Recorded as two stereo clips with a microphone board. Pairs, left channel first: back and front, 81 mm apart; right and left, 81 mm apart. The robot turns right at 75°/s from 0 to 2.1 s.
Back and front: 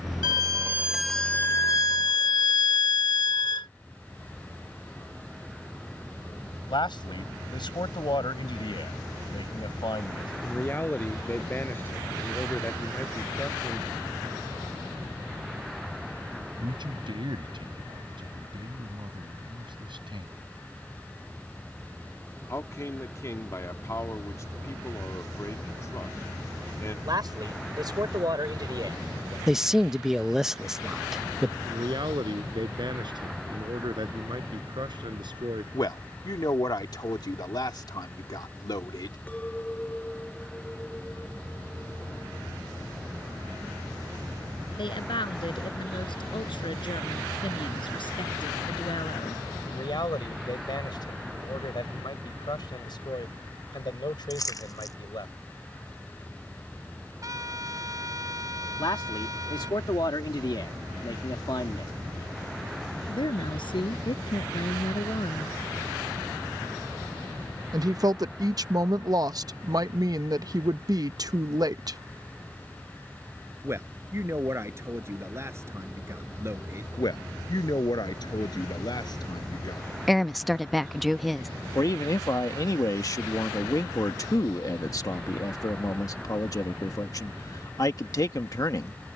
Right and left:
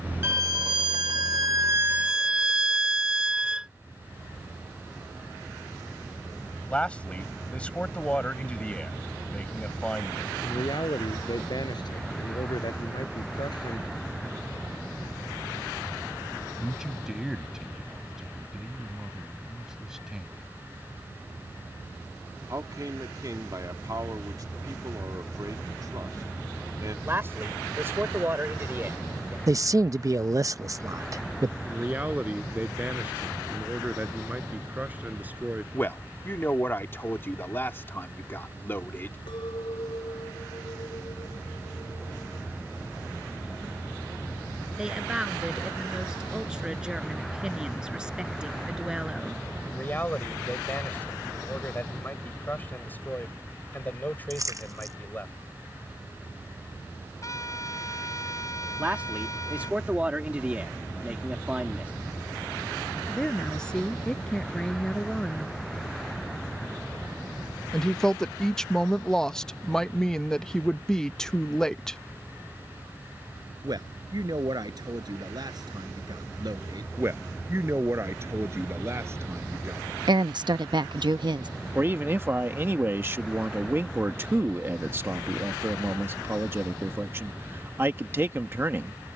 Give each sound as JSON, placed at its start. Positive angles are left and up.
{"t": 0.2, "sound": "a violin", "azimuth_deg": 30}
{"t": 6.7, "sound": "a man speaking", "azimuth_deg": -165}
{"t": 10.4, "sound": "a man speaking", "azimuth_deg": -115}
{"t": 16.6, "sound": "a man speaking", "azimuth_deg": 5}
{"t": 22.5, "sound": "a man speaking", "azimuth_deg": 130}
{"t": 27.1, "sound": "a man speaking", "azimuth_deg": 30}
{"t": 29.5, "sound": "a man speaking", "azimuth_deg": 80}
{"t": 31.6, "sound": "a man speaking", "azimuth_deg": 20}
{"t": 35.7, "sound": "a man speaking", "azimuth_deg": -150}
{"t": 39.3, "sound": "a clink", "azimuth_deg": -110}
{"t": 44.8, "sound": "a woman speaking", "azimuth_deg": 170}
{"t": 49.6, "sound": "a man speaking", "azimuth_deg": -155}
{"t": 54.3, "sound": "a splash", "azimuth_deg": 135}
{"t": 57.2, "sound": "a trumpet", "azimuth_deg": -45}
{"t": 58.8, "sound": "a man speaking", "azimuth_deg": 160}
{"t": 63.1, "sound": "a woman speaking", "azimuth_deg": -170}
{"t": 67.7, "sound": "a woman speaking", "azimuth_deg": -10}
{"t": 73.6, "sound": "a man speaking", "azimuth_deg": 55}
{"t": 77.0, "sound": "a man speaking", "azimuth_deg": 145}
{"t": 80.1, "sound": "a woman speaking", "azimuth_deg": 90}
{"t": 81.8, "sound": "a man speaking", "azimuth_deg": 145}